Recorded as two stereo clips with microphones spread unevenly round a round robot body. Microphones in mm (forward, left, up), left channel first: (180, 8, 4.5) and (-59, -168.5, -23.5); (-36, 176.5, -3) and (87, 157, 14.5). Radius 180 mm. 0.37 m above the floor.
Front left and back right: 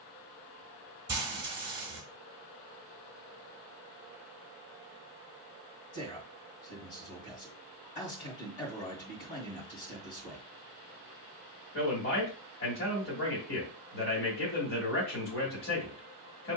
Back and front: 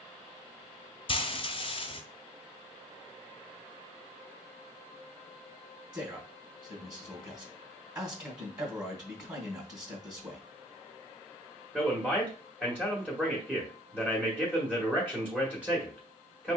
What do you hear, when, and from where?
1.1 s frying: 135° left, 1.2 m
5.9 s a man speaking: 55° left, 2 m
11.7 s a man speaking: 75° left, 1.8 m